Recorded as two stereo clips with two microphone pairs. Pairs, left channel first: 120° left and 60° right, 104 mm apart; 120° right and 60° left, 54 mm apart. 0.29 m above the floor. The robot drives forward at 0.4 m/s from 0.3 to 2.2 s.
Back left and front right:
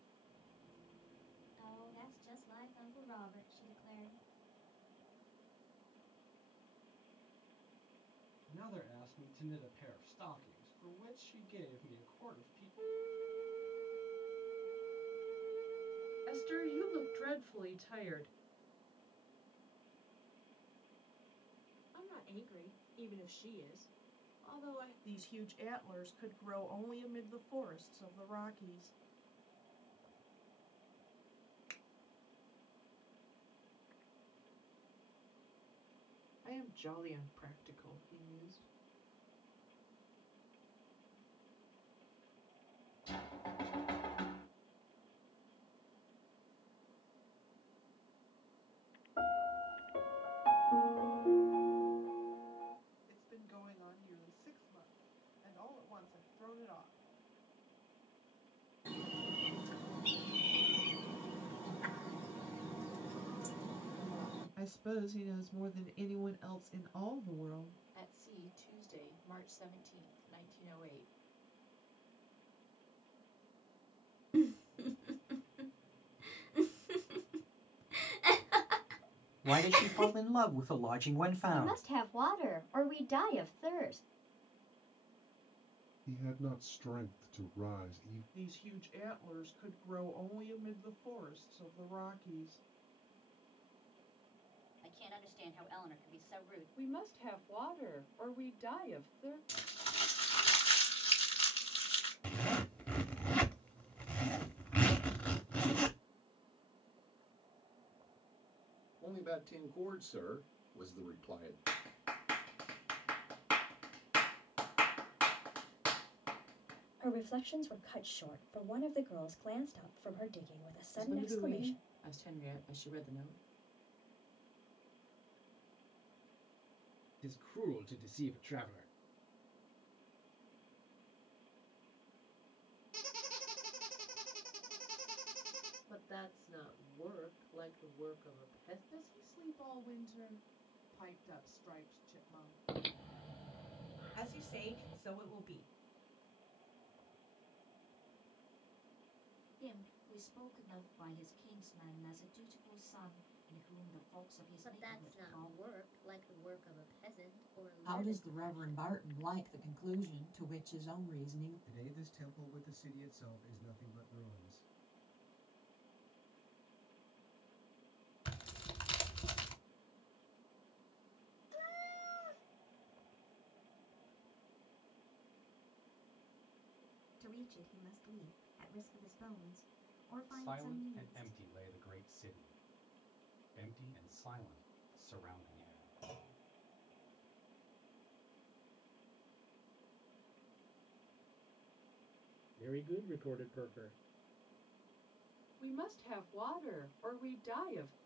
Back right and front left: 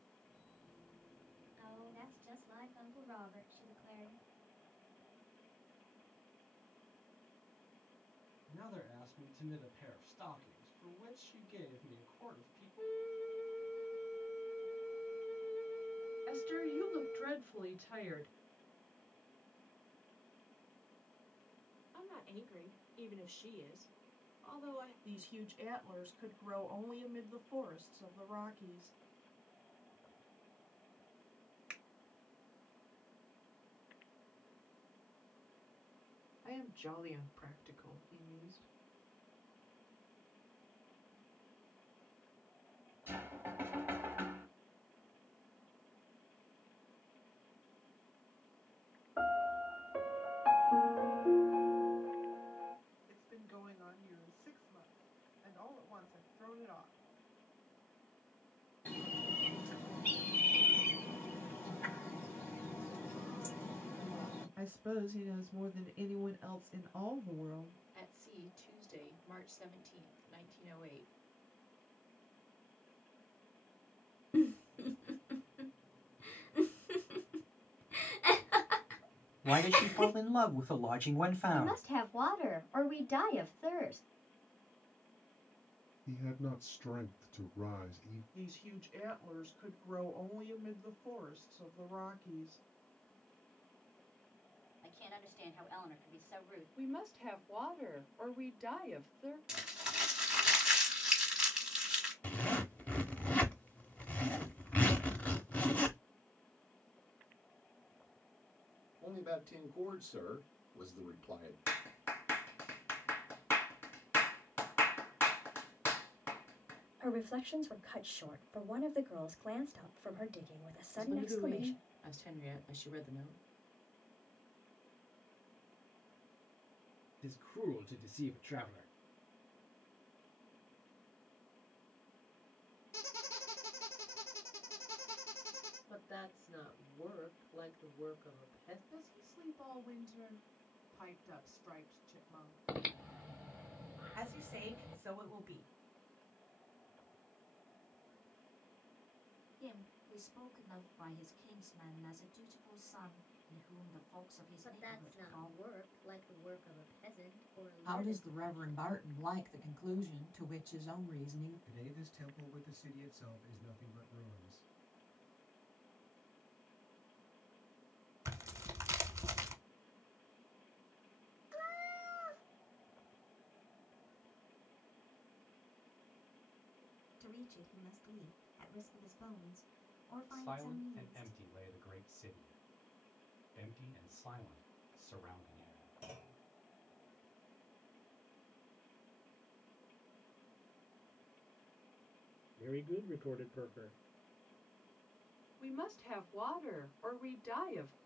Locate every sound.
1.6 s a woman speaking: 85° left, 1.8 m; by 4.2 s 100° left, 1.8 m
8.5 s a man speaking: 145° left, 2 m
12.8 s a flute: 85° right, 0.6 m
16.3 s a woman speaking: 160° right, 1.7 m
21.9 s a woman speaking: 170° left, 2.5 m
25.1 s a woman speaking: 60° left, 0.9 m
31.7 s a finger snap: 100° left, 0.7 m
36.4 s a woman speaking: 175° right, 3 m
43.1 s knocking: 100° left, 1.0 m
49.2 s a piano: 150° left, 1.2 m
53.1 s a woman speaking: 170° left, 1.7 m
58.9 s a bird: 175° right, 2.5 m
64.6 s a woman speaking: 35° left, 0.9 m
67.9 s a woman speaking: 165° left, 1.1 m
74.3 s a giggle: 130° right, 1.1 m
79.4 s a man speaking: 175° right, 1.8 m
81.5 s a woman speaking: 175° right, 1.7 m
86.1 s a man speaking: 160° right, 1.9 m
88.3 s a woman speaking: 170° left, 1.3 m
94.8 s a woman speaking: 165° right, 1.2 m
96.8 s a woman speaking: 140° left, 0.9 m
99.5 s crumpling: 135° left, 1.2 m
102.2 s a zipper: 170° right, 0.7 m
109.0 s a man speaking: 175° right, 2.5 m
111.7 s a clap: 165° right, 1.9 m
117.0 s a woman speaking: 115° left, 1.0 m
121.0 s a woman speaking: straight behind, 2.5 m
127.2 s a man speaking: 160° right, 1.9 m
132.9 s a squeak: 155° right, 1.8 m
135.9 s a woman speaking: straight behind, 2.5 m
138.9 s a woman speaking: 165° left, 2.5 m
142.7 s breathing: 130° left, 1.6 m
144.2 s a woman speaking: 90° left, 1.8 m
149.6 s a woman speaking: 160° left, 2.5 m
154.6 s a woman speaking: 135° right, 1.1 m
157.8 s a woman speaking: 175° left, 3 m
161.7 s a man speaking: 170° left, 3 m
168.2 s tearing paper: 80° left, 0.5 m
171.5 s a cat meowing: 125° left, 0.6 m
177.2 s a woman speaking: 170° right, 3 m
180.3 s a man speaking: 175° left, 1.5 m
186.0 s a clunk: 125° left, 1.4 m
192.6 s a man speaking: 165° right, 2.5 m
195.6 s a woman speaking: 165° left, 2 m